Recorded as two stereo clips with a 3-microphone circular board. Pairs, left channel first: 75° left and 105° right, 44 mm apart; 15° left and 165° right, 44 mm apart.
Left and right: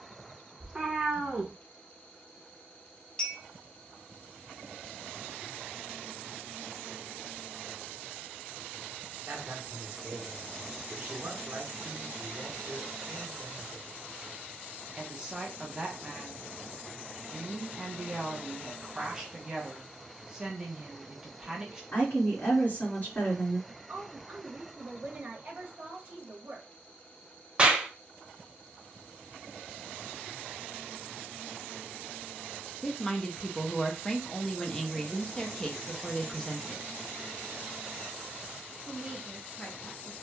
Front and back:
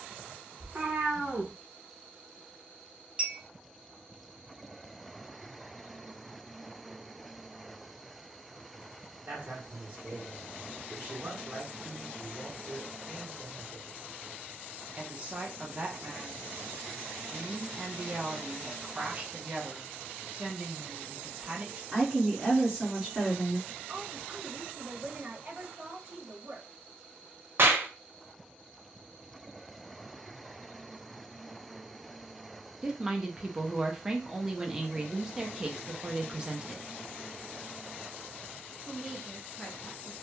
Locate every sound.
0.6 s a cat meowing: 170° right, 0.8 m
3.2 s a clink: 135° left, 0.8 m
9.3 s a man speaking: 125° right, 1.0 m
15.0 s a woman speaking: 160° right, 0.7 m
21.9 s a woman speaking: 115° left, 1.9 m
23.7 s a woman speaking: 125° right, 1.3 m
27.6 s a clap: 165° right, 0.5 m
32.8 s a woman speaking: 135° left, 0.5 m
38.9 s a woman speaking: 75° left, 0.8 m